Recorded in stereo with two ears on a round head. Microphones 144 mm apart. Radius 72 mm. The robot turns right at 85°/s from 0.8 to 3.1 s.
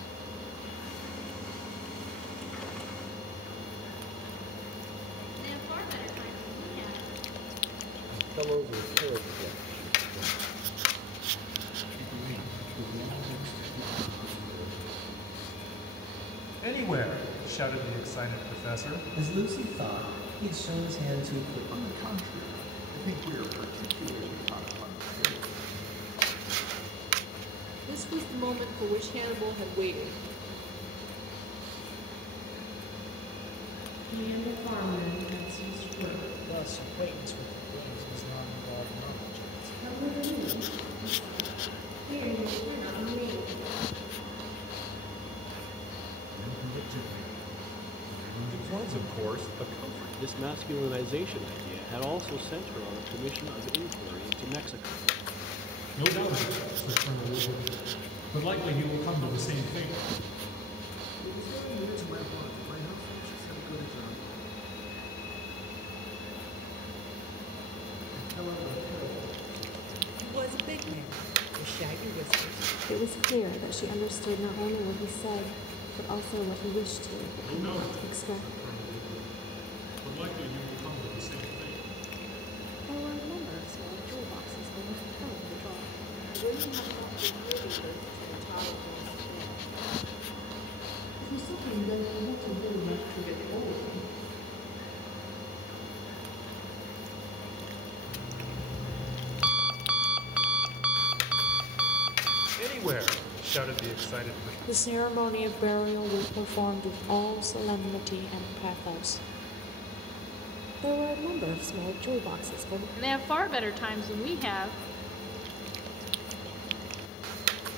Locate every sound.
5.4 s a woman speaking: 65° left (ahead or behind), 4.5 m
8.1 s a man speaking: 40° right (ahead or behind), 1.2 m
12.0 s a man speaking: 30° right (ahead or behind), 6 m
16.6 s a man speaking: 20° left (ahead or behind), 3 m
19.2 s a man speaking: 30° right (ahead or behind), 3 m
21.7 s a man speaking: 25° right (ahead or behind), 3 m
27.9 s a woman speaking: 35° right (ahead or behind), 1.0 m
34.1 s a woman speaking: 45° left (ahead or behind), 5.5 m
36.5 s a man speaking: 45° left (ahead or behind), 2 m
39.8 s a woman speaking: 25° right (ahead or behind), 7.5 m
46.3 s a man speaking: 65° right (ahead or behind), 3.5 m
48.5 s a man speaking: 5° right (ahead or behind), 2 m
50.2 s a man speaking: 10° right (ahead or behind), 0.8 m
56.0 s a man speaking: 45° left (ahead or behind), 3 m
61.2 s a man speaking: 80° left, 4 m
68.1 s a man speaking: 15° left (ahead or behind), 5 m
70.2 s a woman speaking: 45° right (ahead or behind), 1.5 m
72.9 s a woman speaking: 30° left (ahead or behind), 1.0 m
77.4 s a man speaking: 5° right (ahead or behind), 4.5 m
82.9 s a woman speaking: 5° right (ahead or behind), 1.1 m
86.2 s a woman speaking: 40° left (ahead or behind), 1.7 m
91.2 s a woman speaking: 85° left, 8.5 m
98.1 s an alarm clock: 5° right (ahead or behind), 1.1 m
102.6 s a man speaking: 5° right (ahead or behind), 1.8 m
104.7 s a woman speaking: 35° left (ahead or behind), 1.0 m
110.8 s a woman speaking: 30° right (ahead or behind), 1.1 m
113.0 s a woman speaking: 5° left (ahead or behind), 1.1 m